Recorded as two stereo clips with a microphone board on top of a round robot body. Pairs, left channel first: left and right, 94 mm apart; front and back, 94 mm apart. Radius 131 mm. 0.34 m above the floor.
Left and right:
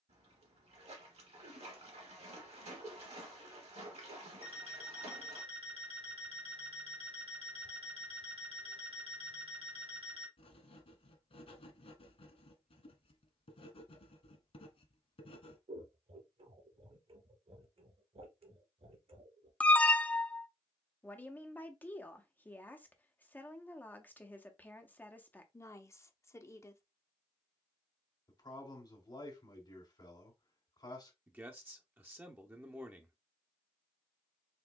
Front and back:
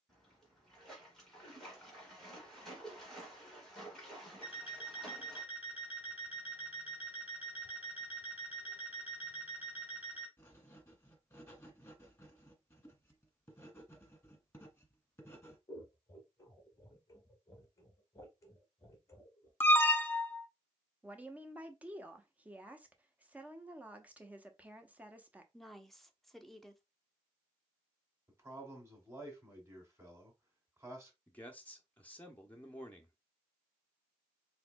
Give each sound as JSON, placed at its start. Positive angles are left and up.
{"t": 0.1, "sound": "a splash", "azimuth_deg": -85, "distance_m": 1.7}
{"t": 4.4, "sound": "an alarm clock", "azimuth_deg": -105, "distance_m": 2.5}
{"t": 10.4, "sound": "writing", "azimuth_deg": 70, "distance_m": 1.3}
{"t": 15.7, "sound": "scissors", "azimuth_deg": -65, "distance_m": 0.8}
{"t": 19.6, "sound": "an alarm", "azimuth_deg": 30, "distance_m": 0.7}
{"t": 21.0, "sound": "a woman speaking", "azimuth_deg": 130, "distance_m": 1.0}
{"t": 25.5, "sound": "a woman speaking", "azimuth_deg": 85, "distance_m": 0.9}
{"t": 28.3, "sound": "a man speaking", "azimuth_deg": 125, "distance_m": 2.5}
{"t": 31.3, "sound": "a man speaking", "azimuth_deg": -50, "distance_m": 0.8}